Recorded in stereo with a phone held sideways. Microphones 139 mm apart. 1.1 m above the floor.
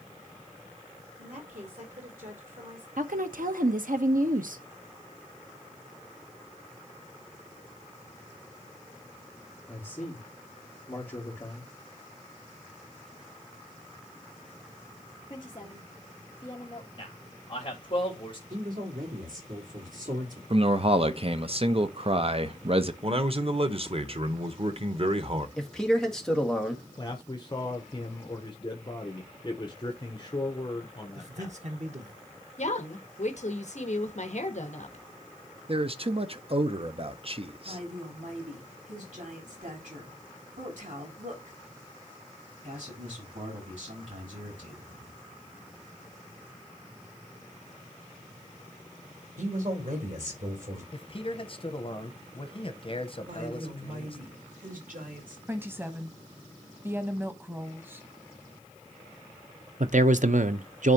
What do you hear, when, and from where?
1.2 s a woman speaking: 80° right, 4 m
3.0 s a woman speaking: 80° right, 0.8 m
9.7 s a man speaking: 20° left (ahead or behind), 2.5 m
15.3 s a woman speaking: 30° left (ahead or behind), 1.5 m
17.0 s a man speaking: 40° left (ahead or behind), 2.5 m
18.5 s a man speaking: 80° right, 3.5 m
20.5 s a man speaking: 45° right (ahead or behind), 0.7 m
23.0 s a man speaking: 45° right (ahead or behind), 0.9 m
25.6 s a man speaking: 5° left (ahead or behind), 1.7 m
27.0 s a man speaking: 30° left (ahead or behind), 0.9 m
31.1 s a man speaking: 60° right (ahead or behind), 1.2 m
32.6 s a woman speaking: 60° left (ahead or behind), 1.1 m
35.7 s a man speaking: 45° right (ahead or behind), 0.6 m
37.6 s a woman speaking: 65° right (ahead or behind), 7 m
42.6 s a man speaking: 60° right (ahead or behind), 7 m
49.4 s a man speaking: 75° right (ahead or behind), 4 m
50.9 s a man speaking: 40° left (ahead or behind), 0.9 m
53.3 s a woman speaking: 80° right, 4 m
55.5 s a woman speaking: 15° right (ahead or behind), 0.7 m
59.8 s a man speaking: 65° right (ahead or behind), 0.7 m